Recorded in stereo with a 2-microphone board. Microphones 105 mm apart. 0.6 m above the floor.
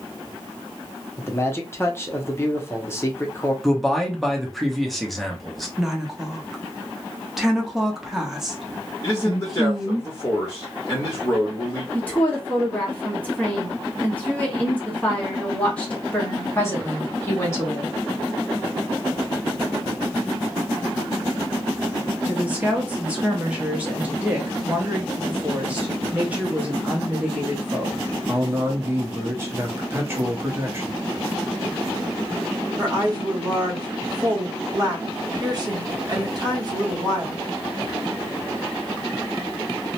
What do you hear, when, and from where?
1.2 s a man speaking: 25° left (ahead or behind), 0.6 m
3.6 s a man speaking: centre (ahead or behind), 0.7 m
5.8 s a woman speaking: 5° right (ahead or behind), 0.8 m
9.0 s a man speaking: 30° left (ahead or behind), 1.0 m
11.9 s a woman speaking: 15° left (ahead or behind), 0.9 m
16.6 s a woman speaking: 25° left (ahead or behind), 1.2 m
22.2 s a woman speaking: 15° right (ahead or behind), 0.6 m
28.3 s a man speaking: 25° right (ahead or behind), 0.6 m
32.8 s a woman speaking: 40° right (ahead or behind), 1.0 m